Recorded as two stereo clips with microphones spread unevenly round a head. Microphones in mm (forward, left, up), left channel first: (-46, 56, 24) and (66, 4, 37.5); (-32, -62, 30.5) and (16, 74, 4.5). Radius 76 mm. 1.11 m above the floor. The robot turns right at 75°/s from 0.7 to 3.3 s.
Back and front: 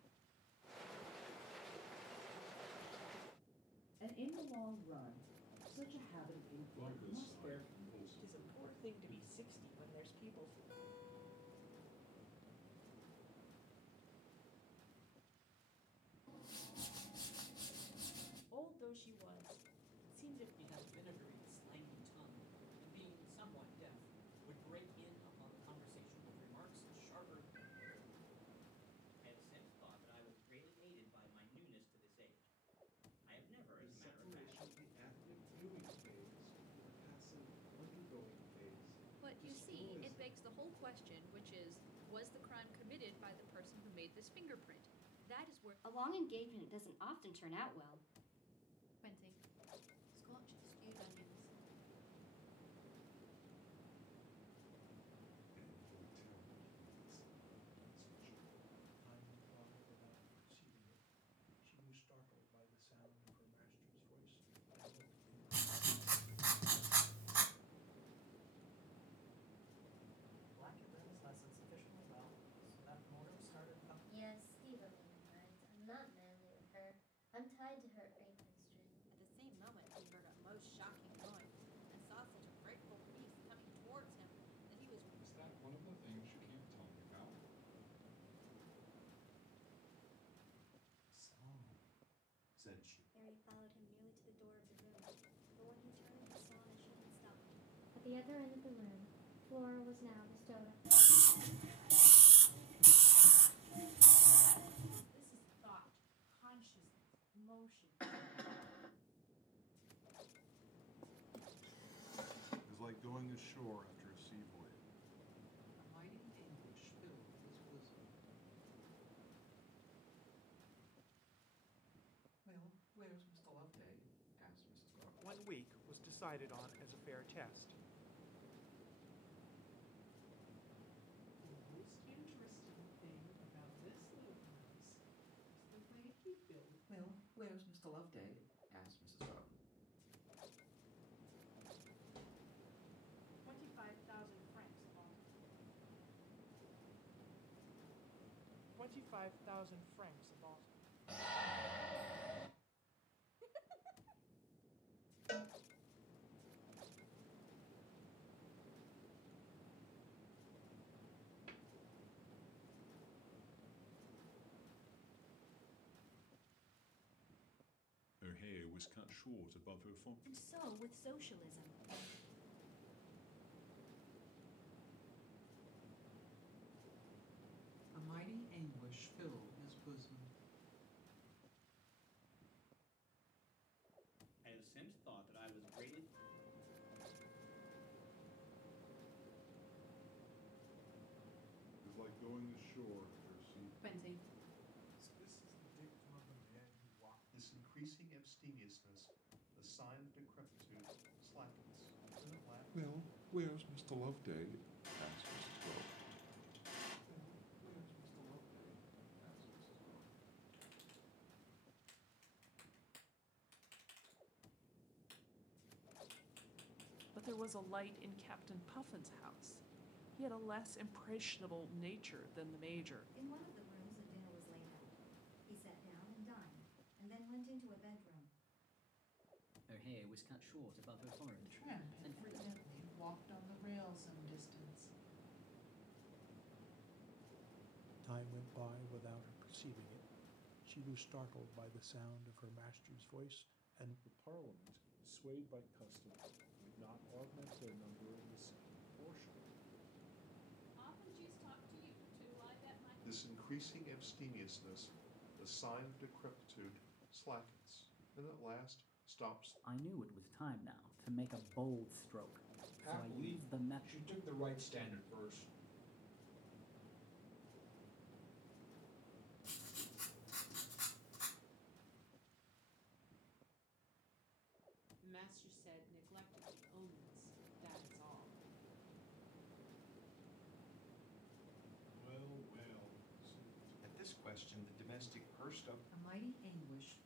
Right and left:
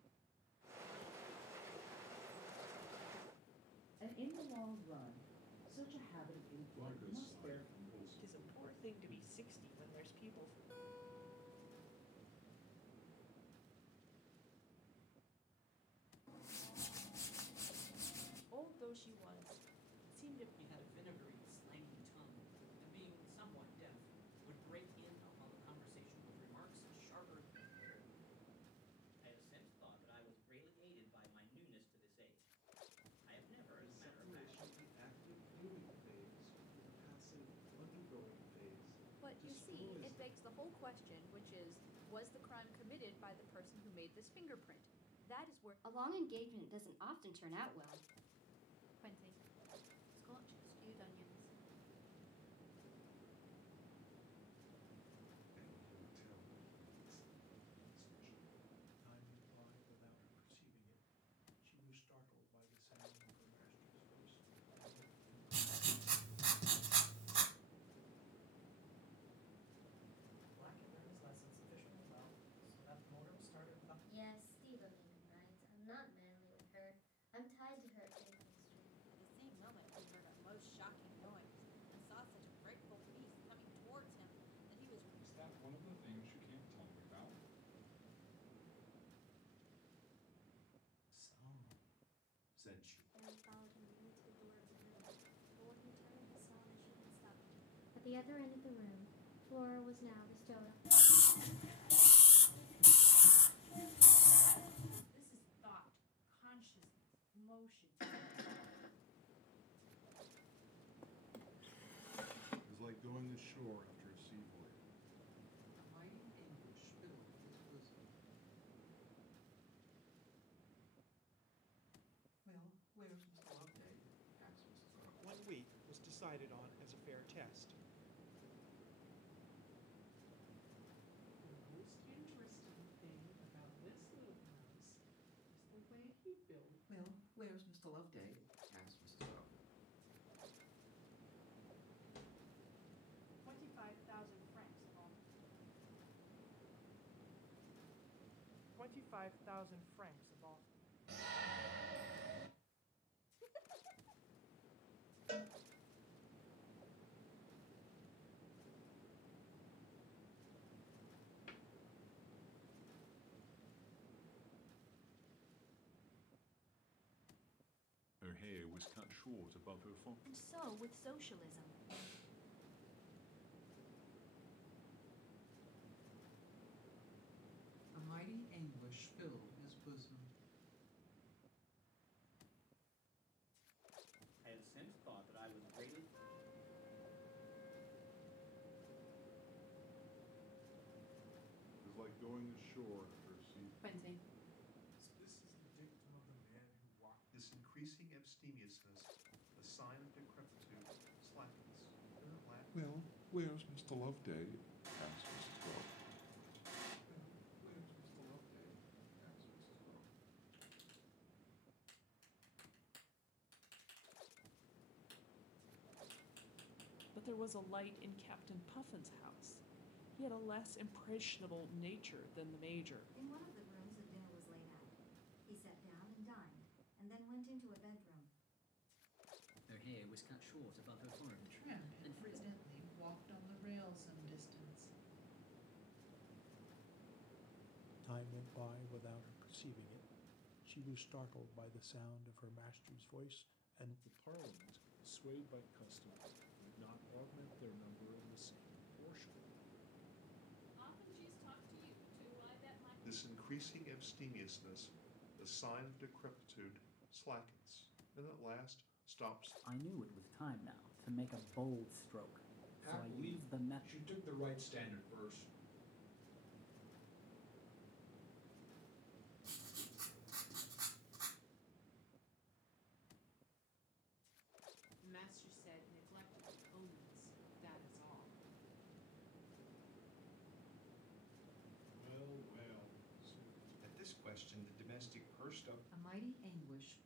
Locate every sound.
4.0 s a woman speaking: straight behind, 1.9 m
6.7 s a man speaking: 140° left, 1.3 m
8.2 s a woman speaking: 155° right, 1.1 m
10.7 s a guitar: straight behind, 1.4 m
16.3 s a whoosh: 150° right, 0.6 m
18.5 s a woman speaking: 155° left, 1.7 m
20.6 s a man speaking: 160° right, 4 m
27.5 s a cat meowing: 105° left, 0.8 m
29.2 s a man speaking: 170° right, 4.5 m
33.8 s a man speaking: 175° right, 6 m
39.2 s a woman speaking: 35° right, 0.6 m
45.8 s a woman speaking: 125° left, 1.1 m
49.0 s a woman speaking: 150° left, 1.0 m
55.5 s a man speaking: 150° left, 2.5 m
59.0 s a man speaking: 140° right, 4 m
65.5 s writing: 30° left, 1.0 m
70.6 s a man speaking: 170° right, 7 m
74.0 s a woman speaking: 135° right, 3 m
79.1 s a woman speaking: 60° right, 0.8 m
85.2 s a man speaking: 155° right, 6 m
91.1 s a man speaking: 135° right, 2 m
93.1 s a woman speaking: 140° left, 2.5 m
98.0 s a woman speaking: 100° right, 1.1 m
100.8 s a scream: 60° right, 0.8 m
105.1 s a woman speaking: 145° right, 5 m
108.0 s a cough: 135° right, 1.1 m
111.0 s a drawer: 150° right, 0.6 m
112.7 s a man speaking: 90° left, 1.1 m
115.8 s a woman speaking: 135° left, 2 m
122.5 s a man speaking: 150° right, 6.5 m
125.2 s a man speaking: 85° left, 0.6 m
131.4 s a woman speaking: 155° left, 2.5 m
136.9 s a man speaking: 130° right, 3 m
139.2 s a thud: 140° right, 1.2 m
143.4 s a woman speaking: 150° left, 2.5 m
148.8 s a woman speaking: 5° left, 0.6 m
151.1 s a shout: 80° left, 0.8 m
153.4 s a giggle: 50° right, 0.5 m
155.3 s a cowbell: 125° left, 1.7 m
161.5 s a cupboard door: 85° right, 1.0 m
168.2 s a man speaking: 150° left, 0.6 m
170.2 s a woman speaking: 160° left, 0.9 m
171.9 s a snare drum: 165° right, 4 m
177.9 s a woman speaking: 125° right, 3 m
184.4 s a man speaking: 140° left, 1.6 m
186.1 s a trumpet: 160° right, 4.5 m
191.8 s a man speaking: 165° left, 0.9 m
193.8 s a woman speaking: 175° left, 1.9 m
195.2 s a man speaking: 130° right, 2.5 m
197.3 s a man speaking: 90° right, 1.4 m
202.7 s a man speaking: 65° right, 0.7 m
204.8 s a gunshot: 145° left, 1.7 m
207.1 s a man speaking: 140° right, 2.5 m
210.5 s tapping: 170° right, 3.5 m
217.2 s a woman speaking: 120° right, 0.5 m
223.1 s a woman speaking: 175° left, 4.5 m
229.7 s a man speaking: 105° right, 1.2 m
231.4 s a woman speaking: 110° left, 2.5 m
238.0 s a man speaking: 60° right, 0.5 m
244.1 s a man speaking: 100° right, 0.6 m
250.8 s a woman speaking: 145° right, 3 m
253.0 s a man speaking: 155° right, 1.1 m
259.6 s a man speaking: 170° left, 0.6 m
262.8 s a man speaking: 155° right, 5.5 m
269.4 s writing: 135° left, 2 m
275.0 s a woman speaking: 75° right, 0.9 m
282.0 s a man speaking: 175° right, 4 m
283.8 s a man speaking: 115° left, 2 m
285.9 s a woman speaking: 165° left, 1.3 m